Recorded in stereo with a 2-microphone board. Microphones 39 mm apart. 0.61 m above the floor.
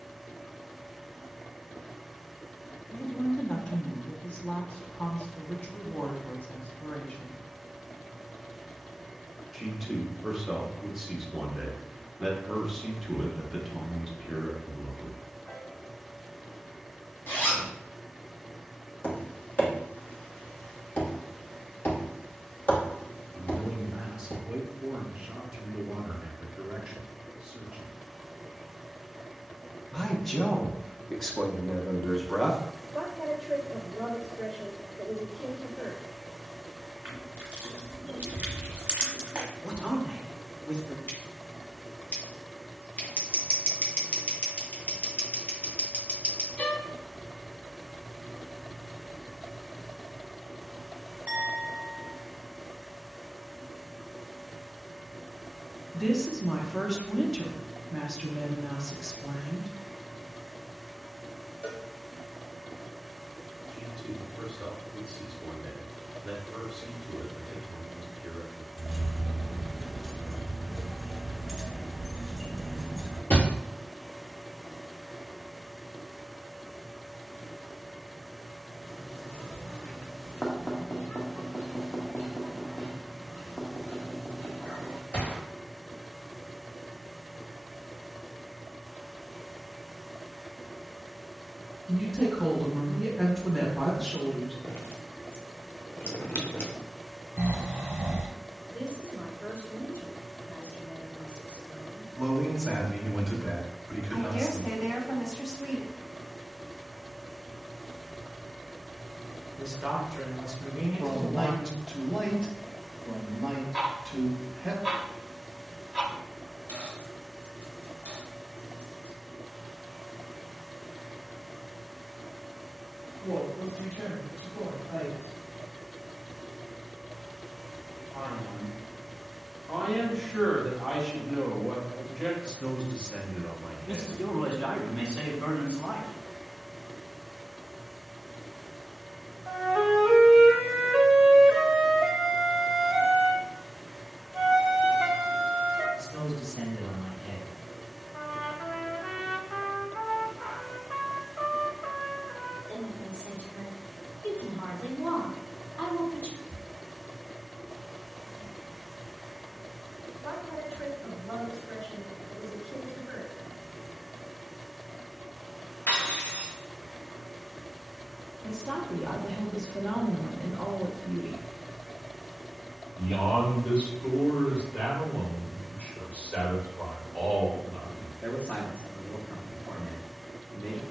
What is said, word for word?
He learned enough to know that his lapse promised a rich reward for its exploration. She too herself would cease one day. Let her see to it that the tone was pure and lovely. A glowing mass of white form shot through the water in every direction, searching. By Jove! Exclaimed Ned under his breath. Buck had a trait of love expression that was akin to her. What are they? Whispered. This is my first winter, Master Ned Mouse explained. She too herself would cease one day. Let her see to it that the tone was pure. You take hold of Marie Antoinette by the shoulders. This is my first winter. Slowly and sadly he went to bed, but he could I not sleep. I dare stay there for Mister Sweet. This doctrine must be meaningful. From light to light, from night to heaven. What? What's he doing? What? Hey. I am. I am sure that I should know what objects those descended on my head. Yes, your Royal Diary may save Burnham's life. Snows descended on my head. You can hardly walk. I will put you. Buck had a trait of love expression that was akin to her. In Stockby, I beheld this phenomenon in all its beauty. Yonder stores that alone shall satisfy all knowledge. There was silence and a little company for a minute.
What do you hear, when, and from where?
2.9 s a woman speaking: 35° left (ahead or behind), 0.7 m
9.5 s a man speaking: centre (ahead or behind), 0.8 m
15.5 s a piano: 35° left (ahead or behind), 1.1 m
17.3 s a zipper: 75° left (ahead or behind), 1.3 m
19.0 s tapping: 50° left (ahead or behind), 1.0 m
23.3 s a man speaking: 20° right (ahead or behind), 0.6 m
29.9 s a man speaking: 5° left (ahead or behind), 0.6 m
32.9 s a woman speaking: 25° left (ahead or behind), 1.2 m
37.0 s crushing: 50° right (ahead or behind), 0.8 m
39.6 s a man speaking: 25° right (ahead or behind), 0.7 m
41.1 s scissors: 40° left (ahead or behind), 0.9 m
46.6 s a violin: 45° left (ahead or behind), 0.7 m
51.3 s a clink: 50° right (ahead or behind), 0.8 m
55.9 s a woman speaking: 10° left (ahead or behind), 0.7 m
61.6 s a cowbell: 35° left (ahead or behind), 0.7 m
63.7 s a man speaking: 25° right (ahead or behind), 0.7 m
68.7 s keys jangling: 5° left (ahead or behind), 0.7 m
73.3 s a thud: 80° left, 2.0 m
78.9 s knocking: 50° left (ahead or behind), 0.7 m
85.1 s a gunshot: 70° left (ahead or behind), 1.8 m
91.9 s a woman speaking: 5° right (ahead or behind), 0.8 m
94.6 s dripping: 50° left (ahead or behind), 0.5 m
97.4 s snoring: 55° right (ahead or behind), 0.8 m
98.7 s a woman speaking: 70° left (ahead or behind), 1.6 m
102.2 s a man speaking: centre (ahead or behind), 1.1 m
104.1 s a woman speaking: 15° left (ahead or behind), 1.1 m
109.6 s a man speaking: 20° right (ahead or behind), 0.7 m
111.0 s a man speaking: 10° right (ahead or behind), 0.9 m
113.7 s ticking: 15° right (ahead or behind), 0.5 m
116.5 s a dropped coin: 60° left (ahead or behind), 1.7 m
123.2 s a woman speaking: 55° left (ahead or behind), 1.9 m
128.1 s a man speaking: centre (ahead or behind), 1.0 m
132.4 s a man speaking: 25° left (ahead or behind), 0.6 m
133.9 s a man speaking: 30° left (ahead or behind), 1.0 m
139.5 s a flute: 30° right (ahead or behind), 0.7 m
146.0 s a man speaking: 10° right (ahead or behind), 1.3 m
148.1 s a trumpet: 5° left (ahead or behind), 0.5 m
152.7 s a woman speaking: 50° left (ahead or behind), 1.6 m
156.4 s a squeak: 65° left (ahead or behind), 1.1 m
160.2 s a woman speaking: 55° left (ahead or behind), 1.6 m
165.9 s cutlery clinking: 70° left (ahead or behind), 1.9 m
168.4 s a woman speaking: 25° left (ahead or behind), 0.6 m
173.0 s a man speaking: 50° left (ahead or behind), 1.4 m
178.2 s a man speaking: 45° left (ahead or behind), 0.8 m